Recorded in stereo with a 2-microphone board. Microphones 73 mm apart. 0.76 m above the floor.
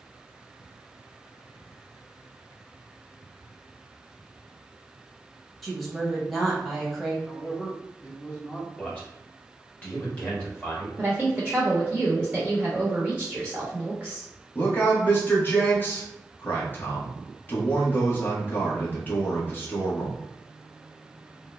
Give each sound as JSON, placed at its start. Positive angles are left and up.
{"t": 5.6, "sound": "a woman speaking", "side_deg": 0, "distance_m": 1.3}
{"t": 7.2, "sound": "a man speaking", "side_deg": 20, "distance_m": 0.9}
{"t": 8.8, "sound": "a man speaking", "side_deg": 15, "distance_m": 1.5}
{"t": 11.0, "sound": "a woman speaking", "side_deg": -20, "distance_m": 0.8}
{"t": 14.6, "sound": "a man speaking", "side_deg": 30, "distance_m": 1.3}